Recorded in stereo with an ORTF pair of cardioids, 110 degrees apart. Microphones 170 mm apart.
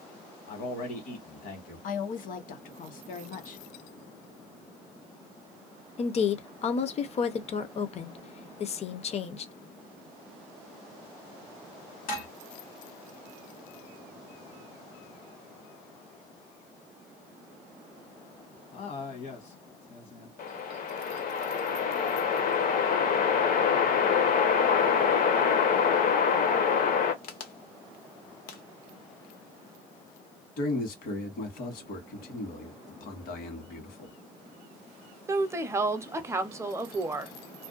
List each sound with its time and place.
0.5 s a man speaking: 65° left, 1.4 m
1.8 s a woman speaking: 55° left, 1.1 m
6.0 s a woman speaking: 40° left, 0.7 m
12.1 s dishes clattering: 65° left, 1.5 m
18.7 s a man speaking: 55° left, 1.1 m
20.4 s a whoosh: 55° left, 0.9 m
27.2 s a crack: 65° left, 0.9 m
30.6 s a man speaking: 65° left, 1.4 m
35.3 s a woman speaking: 15° right, 0.7 m